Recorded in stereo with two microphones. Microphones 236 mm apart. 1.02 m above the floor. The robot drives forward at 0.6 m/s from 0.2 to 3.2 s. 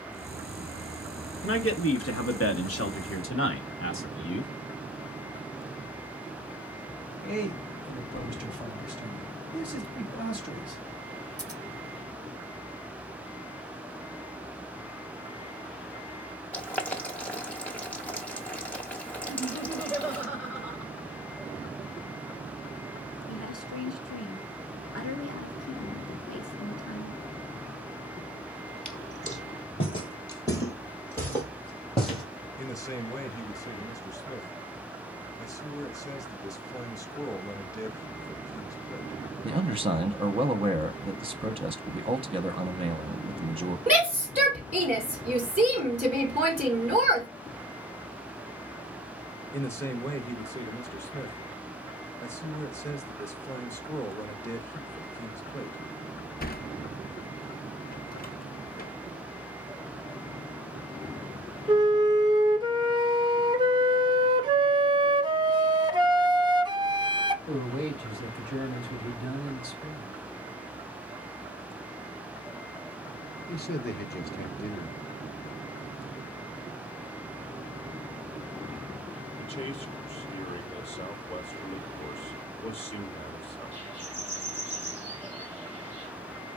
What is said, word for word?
"Can I get leave to have a bed and shelter here tonight?" asked the youth. "Hey," proposed her father sternly, "this is preposterous." Same way he would say to Mister Smith, "I see where it says that this flying squirrel wanted dead for the king's plate." The undersigned are well aware that this protest will be altogether unavailing with the majority. Mister Penis, you seem to be pointing north. In the same way he would say to Mister Smith, "I see where it says that this flying squirrel wanted dead fruit for the king's plate." Wages that the Germans would be done in the spring. He said they had just had dinner. The chaser steering a southwesterly course was soon out of sight.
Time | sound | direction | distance
1.4 | a man speaking | 60° left (ahead or behind) | 1.1 m
7.2 | a man speaking | 5° right (ahead or behind) | 3 m
11.4 | scissors | 15° right (ahead or behind) | 1.0 m
16.5 | boiling | 5° left (ahead or behind) | 0.8 m
19.3 | laughter | 10° left (ahead or behind) | 3.5 m
23.3 | a woman speaking | 75° left (ahead or behind) | 1.7 m
28.9 | footsteps | 40° left (ahead or behind) | 1.5 m
32.6 | a man speaking | 15° left (ahead or behind) | 0.8 m
39.4 | a man speaking | 25° right (ahead or behind) | 0.6 m
43.9 | a shout | 30° right (ahead or behind) | 3 m
49.5 | a man speaking | 10° left (ahead or behind) | 0.8 m
56.4 | a sliding door | 40° left (ahead or behind) | 0.5 m
61.7 | a flute | 20° right (ahead or behind) | 0.5 m
67.5 | a man speaking | 5° right (ahead or behind) | 2 m
73.5 | a man speaking | 45° left (ahead or behind) | 0.7 m
79.4 | a man speaking | 25° left (ahead or behind) | 0.8 m
83.7 | a bird | 10° left (ahead or behind) | 4 m